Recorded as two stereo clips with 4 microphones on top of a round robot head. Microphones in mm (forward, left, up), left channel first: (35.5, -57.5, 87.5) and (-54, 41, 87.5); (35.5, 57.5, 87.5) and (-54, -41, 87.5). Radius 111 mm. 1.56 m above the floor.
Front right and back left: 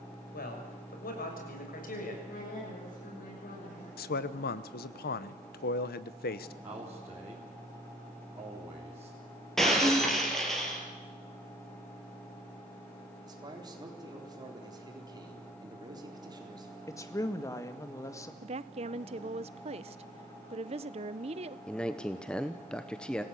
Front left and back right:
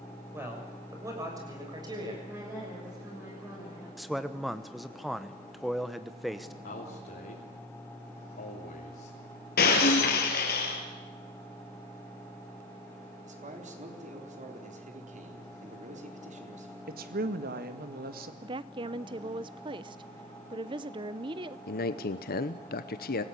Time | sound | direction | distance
0.3 | a man speaking | 55° right | 6.5 m
2.2 | a woman speaking | 60° right | 8.5 m
4.0 | a man speaking | 40° right | 1.0 m
6.6 | a man speaking | 60° left | 3 m
9.6 | breaking glass | 40° left | 3.5 m
13.2 | a man speaking | 165° right | 4 m
16.9 | a woman speaking | 115° right | 1.8 m
18.4 | a woman speaking | 175° left | 0.6 m
21.7 | a man speaking | 35° left | 0.9 m